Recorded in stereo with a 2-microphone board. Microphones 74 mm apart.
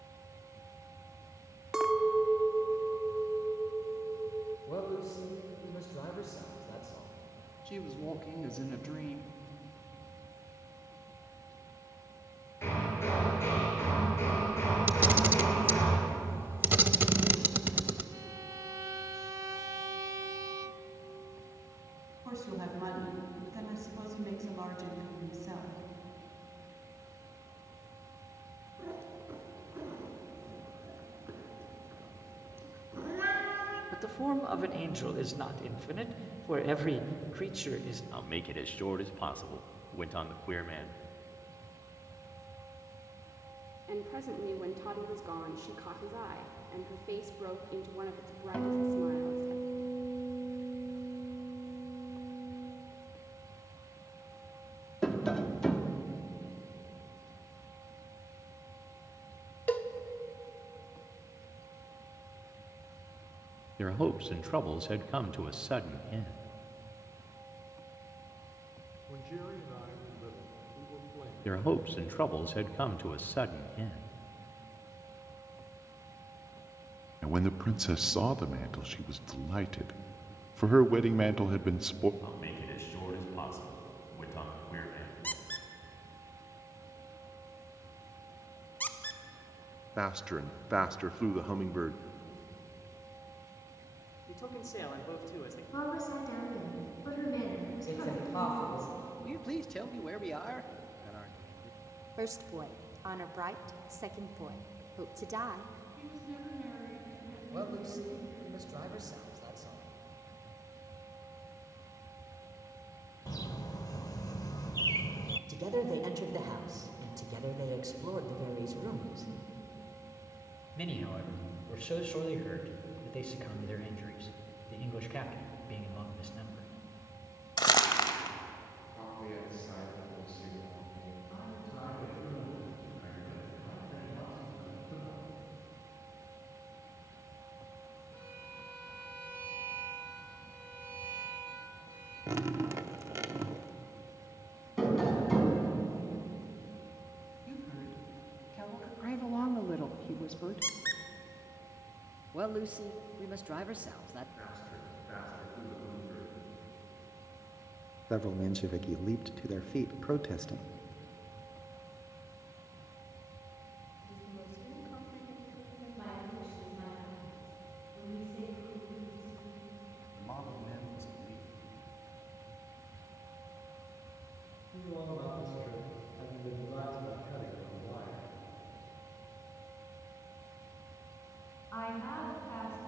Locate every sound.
1.7 s a clink: 10° right (ahead or behind), 0.8 m
4.7 s a man speaking: 55° left (ahead or behind), 1.8 m
7.7 s a woman speaking: 15° left (ahead or behind), 1.3 m
12.6 s hammering: 35° left (ahead or behind), 6.5 m
14.9 s a camera shutter: 30° right (ahead or behind), 0.7 m
18.1 s a violin: 55° right (ahead or behind), 0.5 m
22.2 s a woman speaking: 50° right (ahead or behind), 4 m
28.8 s a cat meowing: 35° right (ahead or behind), 2.5 m
33.9 s a man speaking: 5° right (ahead or behind), 1.4 m
38.1 s a man speaking: 20° left (ahead or behind), 0.7 m
43.9 s a woman speaking: 55° right (ahead or behind), 1.1 m
48.5 s a guitar: 20° left (ahead or behind), 3 m
55.0 s tapping: 5° left (ahead or behind), 1.3 m
59.7 s a cowbell: 25° left (ahead or behind), 0.9 m
63.8 s a man speaking: 10° right (ahead or behind), 0.7 m
69.1 s a man speaking: 10° right (ahead or behind), 1.9 m
71.5 s a man speaking: 25° left (ahead or behind), 0.7 m
77.2 s a man speaking: 5° right (ahead or behind), 0.6 m
82.2 s a man speaking: 40° left (ahead or behind), 3.5 m
85.2 s a squeak: 25° left (ahead or behind), 1.1 m
90.0 s a man speaking: 10° right (ahead or behind), 0.6 m
94.3 s a man speaking: 50° left (ahead or behind), 1.8 m
95.7 s a woman speaking: 60° left (ahead or behind), 5 m
97.9 s a woman speaking: 50° left (ahead or behind), 2.5 m
99.2 s a man speaking: 5° left (ahead or behind), 1.0 m
102.2 s a woman speaking: 50° right (ahead or behind), 0.9 m
106.0 s a woman speaking: 10° right (ahead or behind), 4 m
107.5 s a man speaking: 65° right (ahead or behind), 3 m
113.3 s a bird: 55° left (ahead or behind), 0.5 m
115.5 s a man speaking: 60° right (ahead or behind), 2.5 m
120.8 s a man speaking: 15° left (ahead or behind), 2.5 m
127.6 s crumpling: 75° left (ahead or behind), 1.4 m
128.9 s a man speaking: 15° left (ahead or behind), 9.5 m
131.3 s a man speaking: 50° left (ahead or behind), 6 m
138.1 s a violin: 20° left (ahead or behind), 6.5 m
142.3 s dripping: 45° right (ahead or behind), 0.8 m
144.8 s tapping: centre (ahead or behind), 5.5 m
147.5 s a woman speaking: 15° left (ahead or behind), 3.5 m
149.0 s a woman speaking: 15° left (ahead or behind), 0.9 m
150.6 s a squeak: 35° left (ahead or behind), 1.1 m
152.3 s a man speaking: 20° right (ahead or behind), 0.8 m
154.4 s a man speaking: 10° left (ahead or behind), 9 m
158.1 s a man speaking: 10° left (ahead or behind), 0.8 m
164.0 s a woman speaking: 35° left (ahead or behind), 3.5 m
165.9 s a woman speaking: centre (ahead or behind), 9 m
170.2 s a man speaking: 40° left (ahead or behind), 3 m
174.7 s a man speaking: 60° left (ahead or behind), 6.5 m
181.7 s a woman speaking: 35° left (ahead or behind), 6.5 m